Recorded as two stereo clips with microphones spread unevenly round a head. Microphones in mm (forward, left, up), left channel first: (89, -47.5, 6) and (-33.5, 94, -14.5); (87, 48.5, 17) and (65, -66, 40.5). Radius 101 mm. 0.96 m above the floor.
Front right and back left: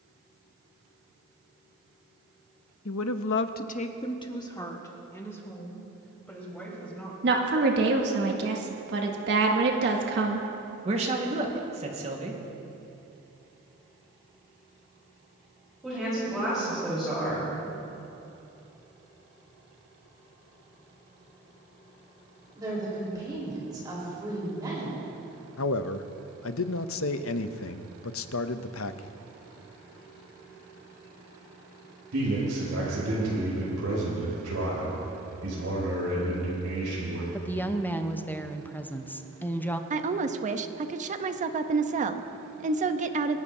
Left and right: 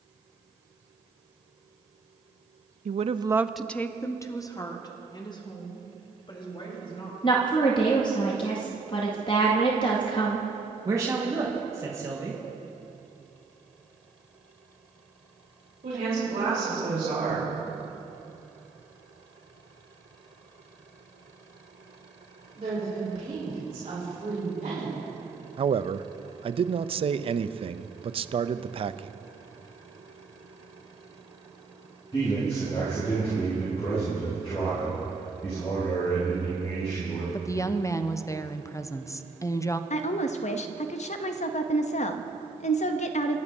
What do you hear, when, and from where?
2.9 s a woman speaking: 80° right, 0.7 m; by 7.1 s 35° left, 5 m
7.2 s a woman speaking: 120° left, 1.9 m
10.8 s a man speaking: 175° right, 1.5 m
15.8 s a woman speaking: 140° right, 4 m
22.6 s a woman speaking: 155° right, 4 m
25.6 s a man speaking: 60° right, 0.6 m
32.1 s a man speaking: 140° left, 6 m
37.3 s a woman speaking: 35° left, 0.8 m
39.9 s a woman speaking: 80° left, 0.9 m